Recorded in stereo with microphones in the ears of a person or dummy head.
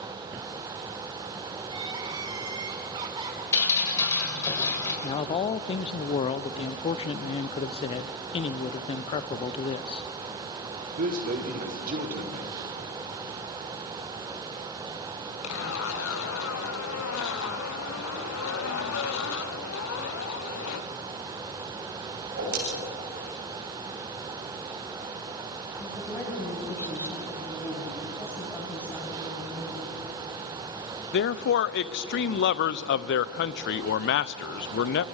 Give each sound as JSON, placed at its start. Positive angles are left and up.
{"t": 1.7, "sound": "crying", "side_deg": -20, "distance_m": 1.9}
{"t": 3.5, "sound": "dripping", "side_deg": 20, "distance_m": 5.5}
{"t": 5.0, "sound": "a man speaking", "side_deg": 25, "distance_m": 0.6}
{"t": 11.0, "sound": "a man speaking", "side_deg": -45, "distance_m": 2.0}
{"t": 15.4, "sound": "a zipper", "side_deg": 70, "distance_m": 1.2}
{"t": 22.2, "sound": "a whoosh", "side_deg": -50, "distance_m": 7.5}
{"t": 25.8, "sound": "a woman speaking", "side_deg": 15, "distance_m": 9.0}
{"t": 31.1, "sound": "a man speaking", "side_deg": 55, "distance_m": 0.7}